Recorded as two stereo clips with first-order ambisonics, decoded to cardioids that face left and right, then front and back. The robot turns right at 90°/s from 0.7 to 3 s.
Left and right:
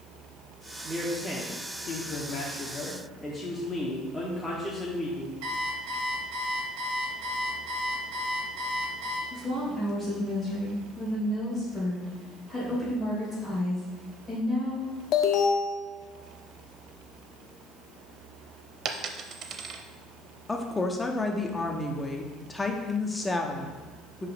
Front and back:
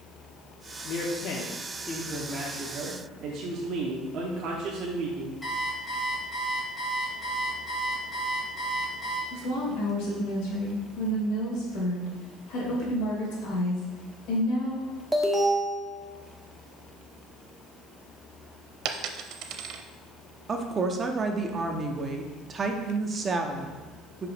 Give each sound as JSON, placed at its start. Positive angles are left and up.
{"t": 0.8, "sound": "a man speaking", "azimuth_deg": -25, "distance_m": 0.8}
{"t": 5.4, "sound": "an alarm clock", "azimuth_deg": -85, "distance_m": 1.5}
{"t": 9.3, "sound": "a woman speaking", "azimuth_deg": 10, "distance_m": 3.0}
{"t": 15.1, "sound": "an alarm", "azimuth_deg": 100, "distance_m": 0.9}
{"t": 18.9, "sound": "a dropped coin", "azimuth_deg": -145, "distance_m": 0.5}
{"t": 20.5, "sound": "a woman speaking", "azimuth_deg": 155, "distance_m": 0.6}